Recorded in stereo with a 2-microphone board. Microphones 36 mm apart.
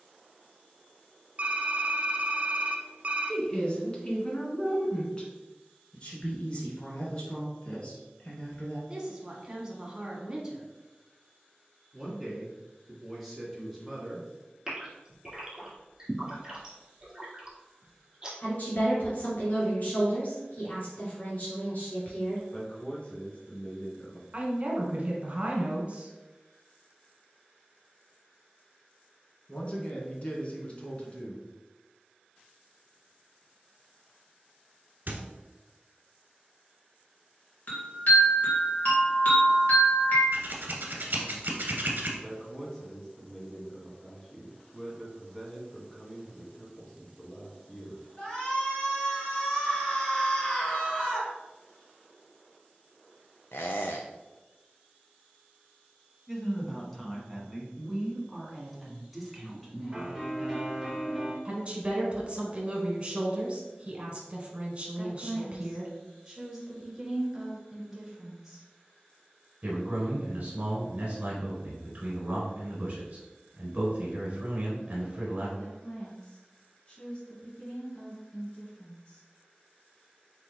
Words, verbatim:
He isn't even a rodent. It should be easy, for I have a strong fist, and after that This is what comes of a hard winter. One day the boy said to his mother, Hadn't you better put something over your shoulders? He asked deferentially as she appeared. By coincidence, the maiden nodded. I never could hit the high notes. Once again, he did as he was told to do. By coincidence, the maiden of Akashi, who had been prevented from coming to the temple since the last year. Isn't it about time, Hadley? We are at a discount now. Hadn't you better put something over your shoulders? He asked deferentially that as she appeared. Shows the beginning of indifference. They were growing in a small, nest-like opening between the rock and the bushes, and both the erythronium and the frigolap. That glance shows the beginning of indifference.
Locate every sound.
1.4 s typing on a keyboard: 35° right (ahead or behind), 0.7 m
3.3 s a woman speaking: 30° left (ahead or behind), 1.4 m
5.9 s a woman speaking: 25° left (ahead or behind), 1.7 m
8.9 s a woman speaking: 20° right (ahead or behind), 1.0 m
11.9 s a man speaking: centre (ahead or behind), 1.6 m
14.7 s a gasp: 15° right (ahead or behind), 2 m
18.4 s a woman speaking: 50° left (ahead or behind), 2.0 m
22.5 s a man speaking: 40° left (ahead or behind), 1.5 m
24.3 s a woman speaking: 35° right (ahead or behind), 1.2 m
29.5 s a man speaking: 35° left (ahead or behind), 1.3 m
35.1 s a squeak: 55° right (ahead or behind), 0.7 m
37.7 s a chime: 50° left (ahead or behind), 2 m
40.3 s scissors: 60° right (ahead or behind), 0.9 m
42.2 s a man speaking: 20° left (ahead or behind), 1.3 m
48.2 s a shout: 25° left (ahead or behind), 1.2 m
53.5 s a squeak: 75° left (ahead or behind), 0.6 m
56.3 s a man speaking: 10° left (ahead or behind), 1.1 m
57.8 s a woman speaking: centre (ahead or behind), 1.2 m
59.9 s a piano: 5° right (ahead or behind), 1.7 m
61.5 s a woman speaking: 30° right (ahead or behind), 1.2 m
65.0 s a woman speaking: 5° right (ahead or behind), 1.9 m
69.6 s a man speaking: 30° right (ahead or behind), 1.3 m
75.6 s a woman speaking: 30° left (ahead or behind), 1.8 m